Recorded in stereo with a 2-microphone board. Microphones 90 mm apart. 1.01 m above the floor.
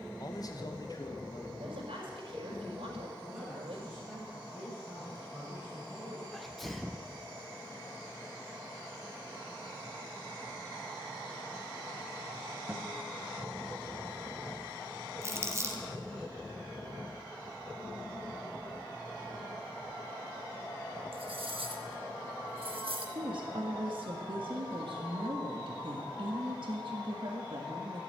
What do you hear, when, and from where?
0.2 s a man speaking: 40° left (ahead or behind), 1.0 m; by 1.5 s 45° left (ahead or behind), 2 m
1.6 s a woman speaking: 80° right, 5 m
3.2 s a man speaking: centre (ahead or behind), 7 m
6.3 s a sneeze: centre (ahead or behind), 0.8 m
12.7 s a guitar: 15° right (ahead or behind), 1.8 m
15.2 s crumpling: 30° right (ahead or behind), 1.7 m
21.1 s cutlery clinking: 90° right, 1.3 m
23.1 s a woman speaking: 65° right (ahead or behind), 1.6 m